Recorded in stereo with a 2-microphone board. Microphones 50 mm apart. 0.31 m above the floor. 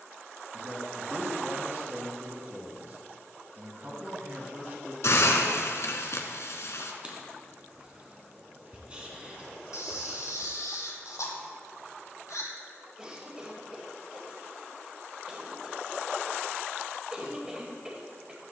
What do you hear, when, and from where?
0.5 s a man speaking: 40° right (ahead or behind), 2.5 m
5.0 s a hiss: 65° left (ahead or behind), 0.9 m
7.0 s writing: 20° right (ahead or behind), 1.9 m
9.7 s a camera shutter: 75° left (ahead or behind), 1.7 m
13.0 s a cough: 15° right (ahead or behind), 1.7 m